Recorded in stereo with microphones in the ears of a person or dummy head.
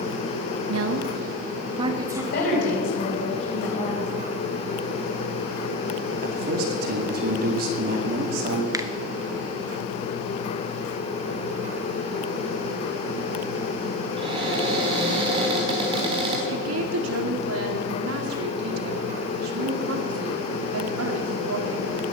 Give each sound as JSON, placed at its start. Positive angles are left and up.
{"t": 0.7, "sound": "a woman speaking", "side_deg": -80, "distance_m": 1.5}
{"t": 2.3, "sound": "a woman speaking", "side_deg": 60, "distance_m": 6.5}
{"t": 6.2, "sound": "a man speaking", "side_deg": -50, "distance_m": 2.0}
{"t": 8.7, "sound": "a finger snap", "side_deg": -20, "distance_m": 0.6}
{"t": 14.2, "sound": "a cupboard door", "side_deg": -25, "distance_m": 4.0}
{"t": 16.5, "sound": "a woman speaking", "side_deg": -90, "distance_m": 2.5}